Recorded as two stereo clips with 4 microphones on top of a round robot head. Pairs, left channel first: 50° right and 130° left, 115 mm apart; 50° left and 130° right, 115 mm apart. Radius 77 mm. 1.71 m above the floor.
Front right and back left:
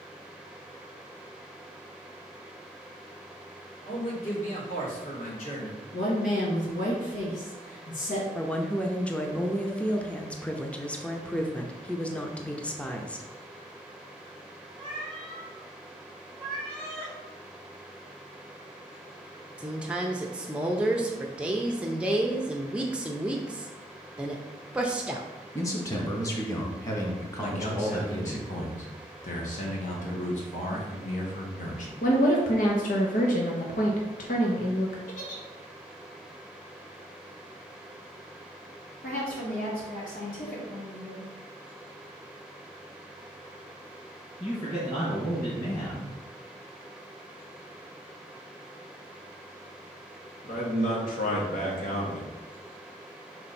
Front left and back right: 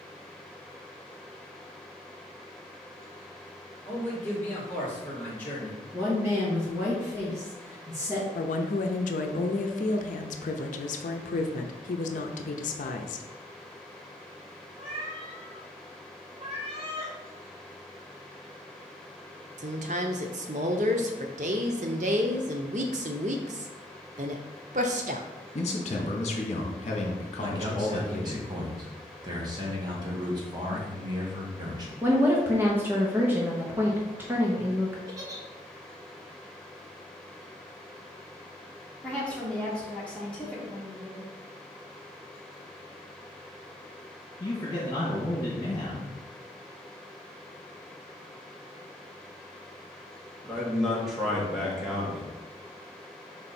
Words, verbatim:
Who would give me a horse for my journey? One man with white face and set by one who had enjoyed only a field hand's privileges for improvement. He was not to be despised. Sometimes it smolders for days and days and weeks and weeks, then it bursts out. In September, Mister Young, having accomplished all that he point, they are sending out their roots far and near for nourishment. One would have pronounced her a virgin on the point of turning a look. Perhaps from the abstract scientific point of view. You forget that I'm a wounded man. I'm not trying to back out.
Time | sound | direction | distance
3.9 | a man speaking | 30° right | 3 m
5.9 | a woman speaking | 65° right | 2 m
8.3 | a woman speaking | 30° left | 0.6 m
14.8 | a cat meowing | 125° right | 1.2 m
19.6 | a woman speaking | 150° right | 0.6 m
25.6 | a man speaking | 15° left | 1.3 m
27.4 | a man speaking | 75° right | 1.5 m
32.0 | a woman speaking | 60° right | 0.9 m
35.1 | a giggle | 70° right | 1.3 m
39.0 | a woman speaking | 35° right | 2.5 m
44.4 | a man speaking | straight ahead | 1.9 m
50.4 | a man speaking | 45° right | 1.7 m